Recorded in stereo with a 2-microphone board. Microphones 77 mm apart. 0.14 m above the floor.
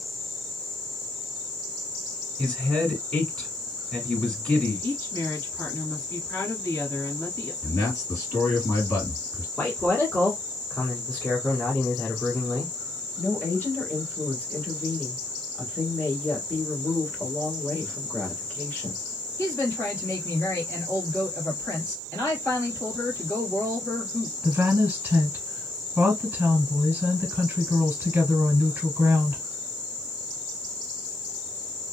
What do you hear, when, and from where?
2.4 s a man speaking: 15° left (ahead or behind), 1.3 m
4.8 s a woman speaking: 25° left (ahead or behind), 1.5 m
7.6 s a man speaking: 40° left (ahead or behind), 2.5 m
9.6 s a man speaking: 20° left (ahead or behind), 1.3 m
13.2 s a woman speaking: 20° left (ahead or behind), 1.4 m
19.4 s a woman speaking: 40° left (ahead or behind), 2.5 m
24.4 s a woman speaking: 25° right (ahead or behind), 1.1 m